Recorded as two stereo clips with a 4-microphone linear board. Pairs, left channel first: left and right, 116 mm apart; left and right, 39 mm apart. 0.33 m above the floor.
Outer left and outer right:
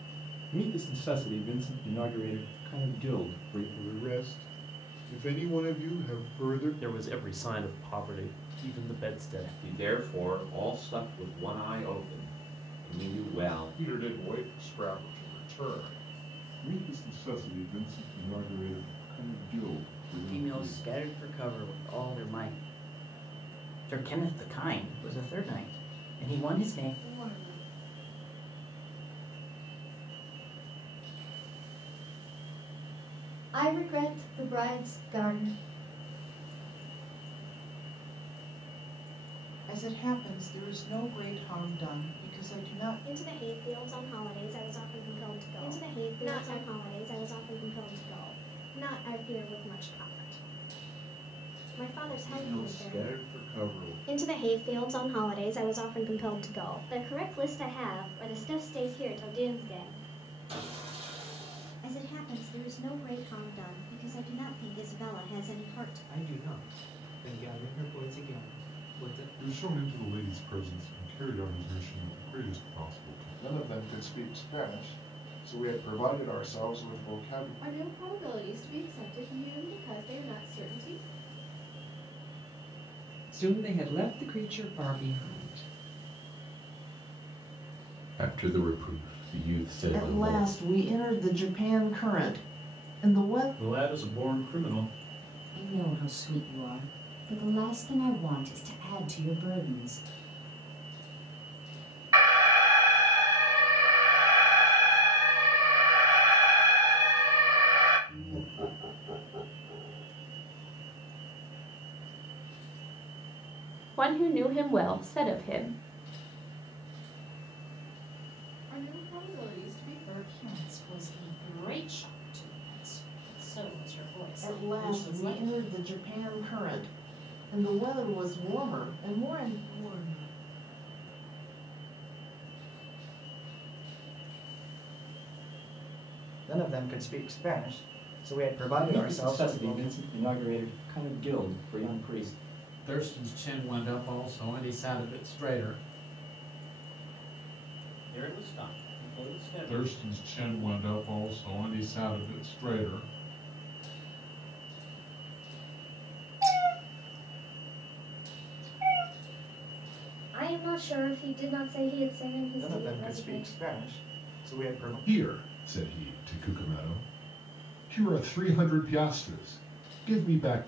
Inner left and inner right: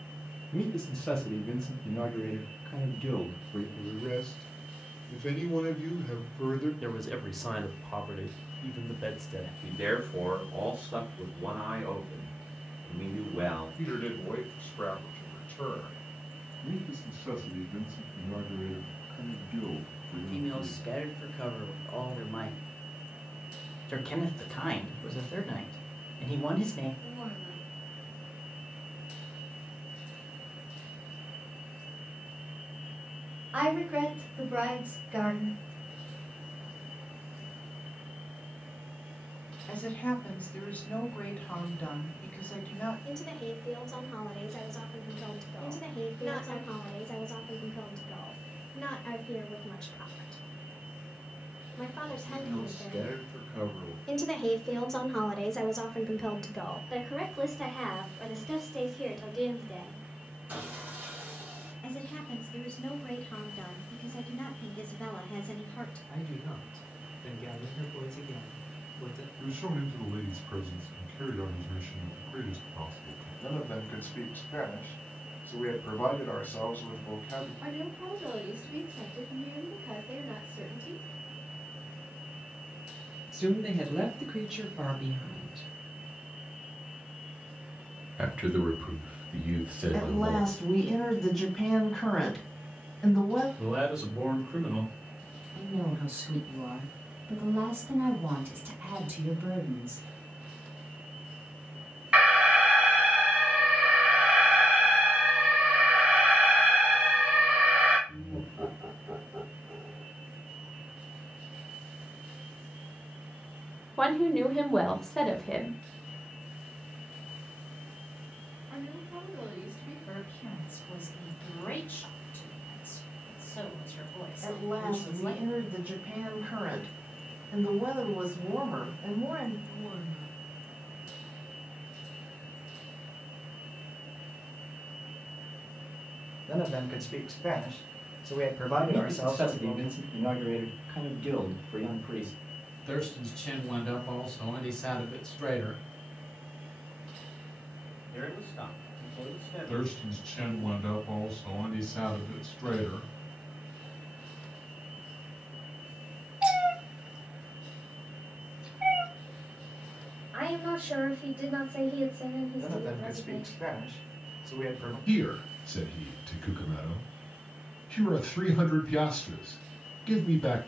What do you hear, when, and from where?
0.5 s a man speaking: 10° left (ahead or behind), 1.3 m
3.8 s a man speaking: 15° left (ahead or behind), 1.0 m
6.8 s a man speaking: centre (ahead or behind), 0.9 m
9.6 s a man speaking: 45° right (ahead or behind), 2 m
13.8 s a man speaking: 40° left (ahead or behind), 1.4 m
16.6 s a man speaking: 55° right (ahead or behind), 2 m
20.1 s a man speaking: 10° left (ahead or behind), 1.0 m
23.9 s a man speaking: 20° left (ahead or behind), 0.9 m
27.0 s a woman speaking: 55° right (ahead or behind), 2.5 m
33.5 s a woman speaking: 40° right (ahead or behind), 1.7 m
39.7 s a woman speaking: 40° left (ahead or behind), 1.3 m
43.0 s a woman speaking: 10° left (ahead or behind), 1.0 m
45.6 s a woman speaking: 20° left (ahead or behind), 0.9 m
52.1 s a man speaking: 25° right (ahead or behind), 1.3 m
54.1 s a woman speaking: 10° left (ahead or behind), 0.8 m
56.9 s a woman speaking: centre (ahead or behind), 1.2 m
60.5 s sawing: 60° right (ahead or behind), 3 m
61.8 s a woman speaking: 30° left (ahead or behind), 1.6 m
66.1 s a man speaking: 10° left (ahead or behind), 3 m
69.4 s a man speaking: 65° right (ahead or behind), 3 m
73.4 s a man speaking: 55° left (ahead or behind), 1.6 m
77.6 s a woman speaking: 40° right (ahead or behind), 2 m
83.3 s a woman speaking: 10° right (ahead or behind), 1.6 m
88.2 s a man speaking: 40° right (ahead or behind), 1.5 m
89.9 s a woman speaking: 5° left (ahead or behind), 2 m
93.6 s a man speaking: 15° right (ahead or behind), 1.5 m
95.5 s a woman speaking: 70° right (ahead or behind), 3 m
102.1 s an alarm: 30° right (ahead or behind), 1.8 m
108.1 s laughter: 35° right (ahead or behind), 1.1 m
114.0 s a woman speaking: 10° left (ahead or behind), 0.9 m
118.7 s a woman speaking: 35° right (ahead or behind), 2.5 m
120.1 s a woman speaking: 50° left (ahead or behind), 1.7 m
124.4 s a woman speaking: 50° right (ahead or behind), 1.6 m
129.6 s a woman speaking: 25° right (ahead or behind), 1.3 m
136.5 s a man speaking: 5° left (ahead or behind), 0.9 m
138.9 s a man speaking: 45° right (ahead or behind), 1.8 m
142.9 s a man speaking: 20° left (ahead or behind), 1.6 m
148.1 s a man speaking: 50° left (ahead or behind), 2.0 m
149.7 s a man speaking: 10° left (ahead or behind), 2.5 m
156.4 s a cat meowing: 30° right (ahead or behind), 0.6 m
160.3 s a woman speaking: 45° right (ahead or behind), 1.6 m
162.6 s a man speaking: 5° right (ahead or behind), 1.3 m
165.1 s a man speaking: 20° left (ahead or behind), 2.5 m